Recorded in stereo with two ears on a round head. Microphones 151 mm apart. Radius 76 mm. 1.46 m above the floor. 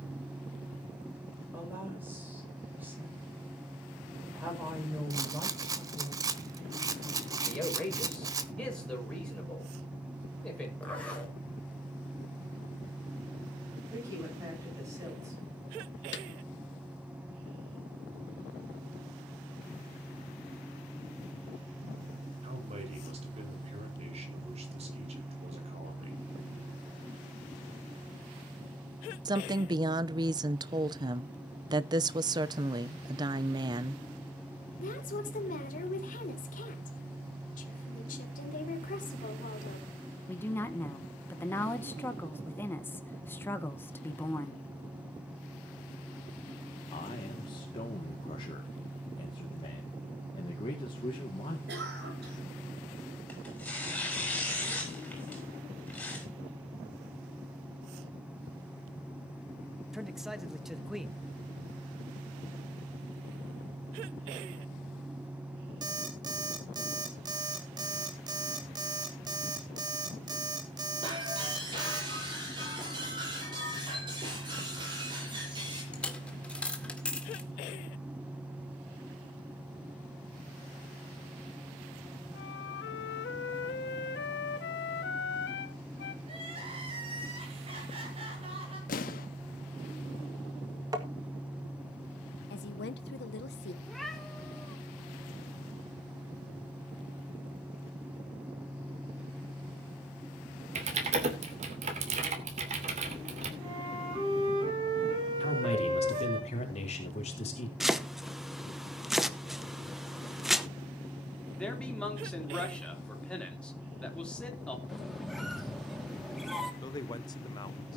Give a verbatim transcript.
Alas, have I no right to? The outrageous is the reasonable, if impartial. Ricky went back to the silts. How mighty must have been the parent nation of which this Egypt was a colony. Something beyond reason told him that this was certainly a dying man. That's what's the matter with Henna's cat. Cheerfully chipped and irrepressible, Waldo. We do not know, but the knowledge struggles within us, struggles to be born. I am Stone Crusher, answered the man, and the greatest wish of mine. Turned excitedly to the queen. Of which this eat. There be monks in Russia for penance that will sit up. Though they went to the mountains,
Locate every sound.
1.5 s a woman speaking: 10° right (ahead or behind), 6 m
5.1 s a rattle: 20° right (ahead or behind), 1.3 m
7.5 s a man speaking: 5° left (ahead or behind), 6 m
10.8 s a zipper: 10° left (ahead or behind), 5 m
13.9 s a woman speaking: 20° right (ahead or behind), 9.5 m
16.1 s a snare drum: 75° left (ahead or behind), 1.0 m
22.4 s a man speaking: 40° right (ahead or behind), 5 m
29.2 s a woman speaking: 25° right (ahead or behind), 0.6 m
34.8 s a woman speaking: 50° left (ahead or behind), 4 m
40.3 s a woman speaking: 15° left (ahead or behind), 1.7 m
46.9 s a man speaking: 30° left (ahead or behind), 2 m
51.7 s a cough: 70° right (ahead or behind), 6.5 m
53.3 s tearing paper: 5° left (ahead or behind), 7.5 m
59.9 s a man speaking: centre (ahead or behind), 1.3 m
65.8 s an alarm clock: 25° right (ahead or behind), 2.5 m
71.0 s breaking glass: 25° right (ahead or behind), 9.5 m
75.9 s a dropped coin: 5° left (ahead or behind), 2 m
82.3 s a flute: 70° left (ahead or behind), 1.6 m
86.2 s crying: 35° right (ahead or behind), 6 m
88.9 s an explosion: 55° left (ahead or behind), 1.2 m
90.9 s tapping: 20° right (ahead or behind), 1.8 m
92.5 s a woman speaking: 70° left (ahead or behind), 0.9 m
93.8 s a cat meowing: centre (ahead or behind), 2 m
100.8 s typing on a keyboard: 40° right (ahead or behind), 2.5 m
103.6 s a flute: 30° right (ahead or behind), 7 m
105.4 s a man speaking: 40° left (ahead or behind), 3.5 m
107.8 s chopping: centre (ahead or behind), 0.8 m
111.6 s a man speaking: 5° left (ahead or behind), 3 m
114.9 s a squeak: centre (ahead or behind), 2 m
116.8 s a man speaking: 25° left (ahead or behind), 0.9 m